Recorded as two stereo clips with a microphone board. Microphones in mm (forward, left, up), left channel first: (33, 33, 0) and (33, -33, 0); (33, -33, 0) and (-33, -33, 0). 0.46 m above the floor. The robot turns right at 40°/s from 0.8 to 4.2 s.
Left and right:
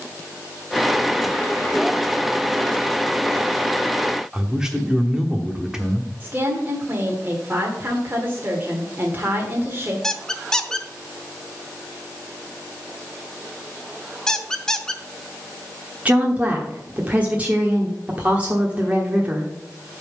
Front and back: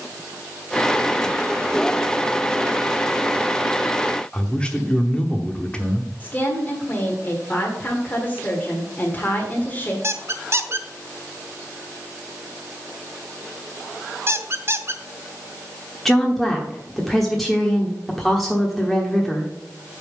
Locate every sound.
4.3 s a man speaking: 30° right, 0.9 m
6.2 s a woman speaking: 50° right, 1.4 m
10.0 s a squeak: 165° left, 0.6 m
16.1 s a woman speaking: 80° right, 1.1 m